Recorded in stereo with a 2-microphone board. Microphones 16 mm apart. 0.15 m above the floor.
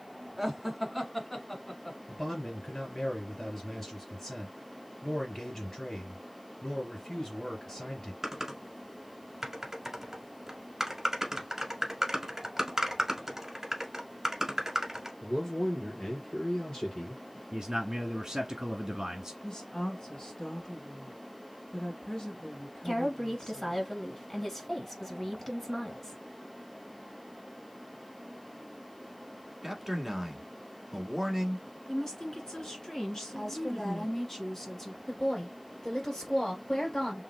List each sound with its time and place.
0.4 s laughter: 15° right (ahead or behind), 1.4 m; by 2.0 s 30° left (ahead or behind), 1.5 m
2.1 s a man speaking: 30° left (ahead or behind), 2.5 m
8.2 s typing on a keyboard: 30° right (ahead or behind), 1.0 m
15.2 s a man speaking: 45° left (ahead or behind), 2 m
17.5 s a man speaking: 40° right (ahead or behind), 1.8 m
19.4 s a woman speaking: 45° left (ahead or behind), 1.5 m
22.8 s a woman speaking: 20° left (ahead or behind), 1.1 m
29.6 s a man speaking: 20° right (ahead or behind), 1.0 m
31.9 s a woman speaking: 50° left (ahead or behind), 2 m
33.3 s a woman speaking: 25° left (ahead or behind), 1.1 m
35.1 s a woman speaking: 50° left (ahead or behind), 2.0 m